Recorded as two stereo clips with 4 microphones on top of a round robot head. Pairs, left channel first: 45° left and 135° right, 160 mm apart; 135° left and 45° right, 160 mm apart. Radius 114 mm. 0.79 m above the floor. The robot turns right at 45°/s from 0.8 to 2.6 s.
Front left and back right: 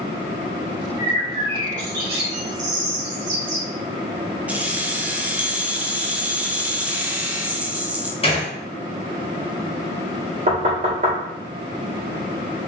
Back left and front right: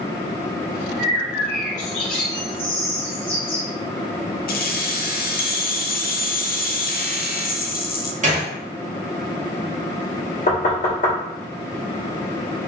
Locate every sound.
1.0 s a bird: 140° left, 1.2 m; by 3.7 s 145° right, 1.2 m
4.5 s keys jangling: 140° left, 0.6 m
8.2 s a gunshot: 5° right, 1.6 m
10.5 s knocking: 175° left, 1.4 m